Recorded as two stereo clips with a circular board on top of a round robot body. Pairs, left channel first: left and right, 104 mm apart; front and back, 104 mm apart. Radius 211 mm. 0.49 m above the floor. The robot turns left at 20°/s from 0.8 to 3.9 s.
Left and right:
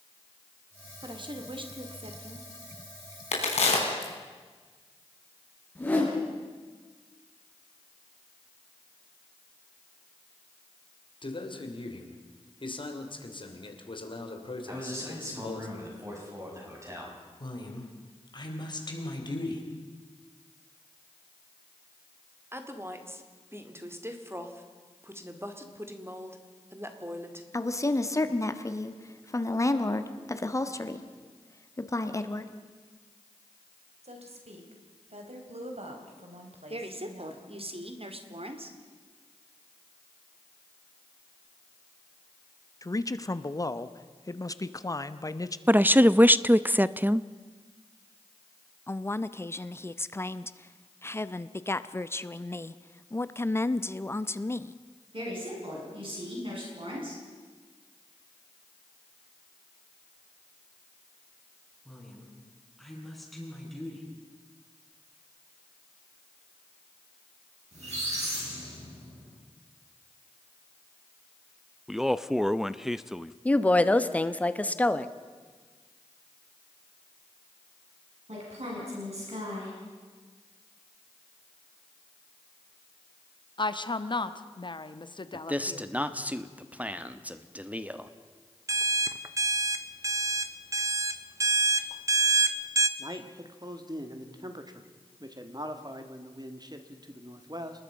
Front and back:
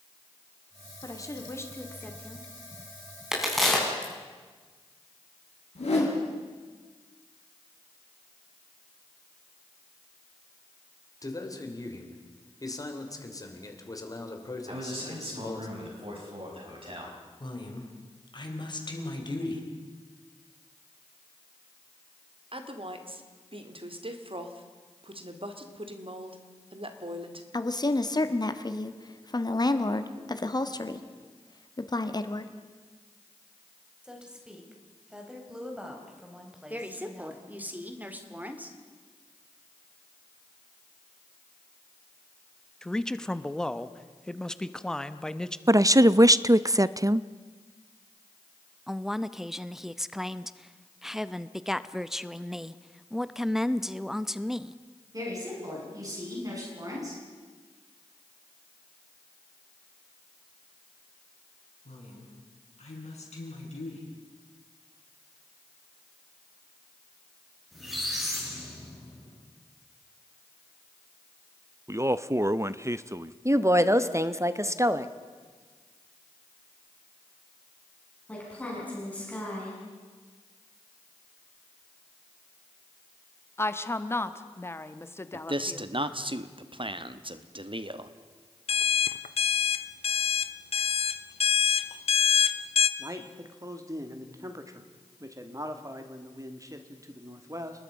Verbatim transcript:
But I should have wished to accept them. To those who knew him, his silence concerning it was allowed a protest. I was assigned a small room on the fourth floor of the hotel. William, I must do my duty. Add the whites, beaten to a stiff froth, put in a buttered pudding mould, and let boil it. I will soon ascertain that for you from the landlord of the hostelry, replied Edward. So to speak, feather flew about from one place. Very simple, you see, Nurse Florence. To reach it from below, it must be climbed by niche. But I should have wished to accept him. On one occasion he exclaimed, Heaven begat virtue in me. What can men do unto me? Very simple, you see, Nurse Florence. William, I must do my duty. We all four went hastily. You bore those things like a stoic. Like planets in the sky. I shall not marry Mister Delafield. This did not suit the plans of Delisle. Night had closed in, and the temperature, which had modified when the wind shifted to the northwest,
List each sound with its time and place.
1.0 s a woman speaking: 50° right, 2.5 m; by 2.5 s 80° right, 2.5 m
3.3 s a crack: 95° left, 4 m; by 4.1 s 85° left, 4 m
5.8 s a whoosh: 15° left, 4.5 m
11.2 s a man speaking: 55° left, 3 m
14.7 s a man speaking: 150° right, 6.5 m
17.4 s a woman speaking: 45° left, 3.5 m
22.5 s a woman speaking: 155° right, 2 m
27.5 s a woman speaking: 40° left, 1.6 m
34.0 s a woman speaking: 95° right, 3.5 m
36.7 s a woman speaking: 105° right, 2 m
42.8 s a man speaking: 80° left, 1.1 m
45.7 s a woman speaking: 150° right, 0.7 m
48.9 s a woman speaking: 100° left, 0.9 m
55.1 s a woman speaking: 125° right, 7 m
61.9 s a woman speaking: straight ahead, 6 m
67.7 s a squeak: 90° right, 8 m
71.9 s a man speaking: 170° right, 0.8 m
73.5 s a woman speaking: 155° left, 1.2 m
78.3 s a woman speaking: 75° right, 6.5 m
83.6 s a woman speaking: 60° left, 1.2 m
85.3 s a man speaking: 165° right, 1.3 m
88.7 s an alarm clock: 30° right, 0.7 m
93.0 s a man speaking: 130° right, 2 m